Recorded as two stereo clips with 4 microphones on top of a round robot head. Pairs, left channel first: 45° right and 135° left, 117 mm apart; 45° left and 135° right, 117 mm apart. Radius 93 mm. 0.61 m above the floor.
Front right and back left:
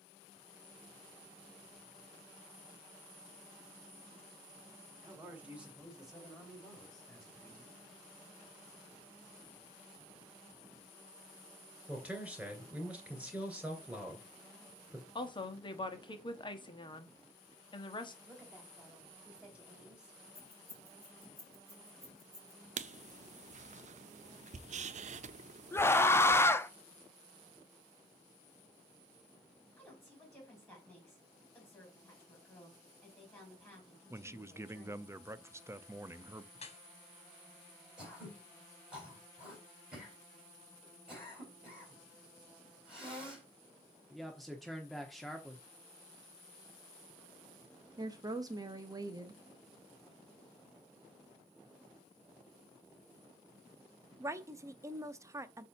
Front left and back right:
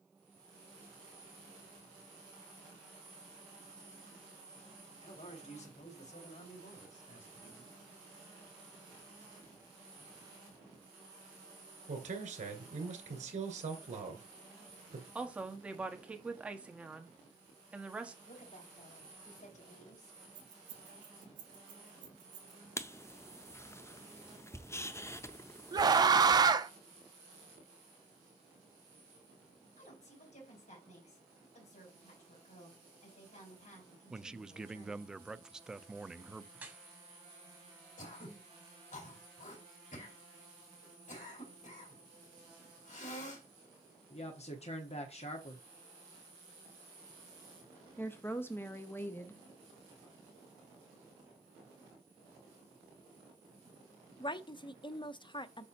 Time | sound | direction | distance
5.0 | a man speaking | 60° left | 2 m
11.9 | a man speaking | 145° right | 3 m
15.2 | a woman speaking | 60° right | 1.3 m
18.2 | a woman speaking | 55° left | 3.5 m
20.4 | keys jangling | 135° right | 3.5 m
22.8 | writing | 115° left | 0.6 m
25.7 | a scream | 105° right | 1.0 m
29.8 | a woman speaking | 40° left | 3.5 m
34.1 | a man speaking | 150° left | 0.6 m
36.5 | dripping | 60° right | 1.7 m
38.0 | throat clearing | 50° left | 4 m
44.1 | a woman speaking | 45° left | 1.1 m
48.0 | a woman speaking | 105° left | 0.8 m
54.2 | a woman speaking | 75° left | 0.8 m